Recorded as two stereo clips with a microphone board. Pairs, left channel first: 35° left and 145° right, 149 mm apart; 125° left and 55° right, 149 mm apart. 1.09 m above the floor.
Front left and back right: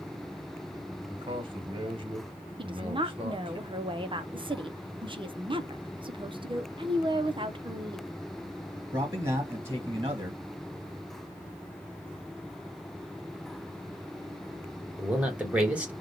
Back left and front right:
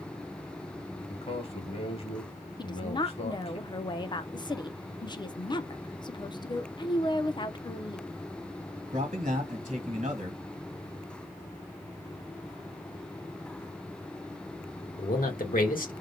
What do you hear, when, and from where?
1.1 s a man speaking: 165° left, 1.3 m
2.6 s a woman speaking: 170° left, 0.6 m
8.9 s a man speaking: 85° right, 1.3 m
15.0 s a man speaking: 135° left, 1.6 m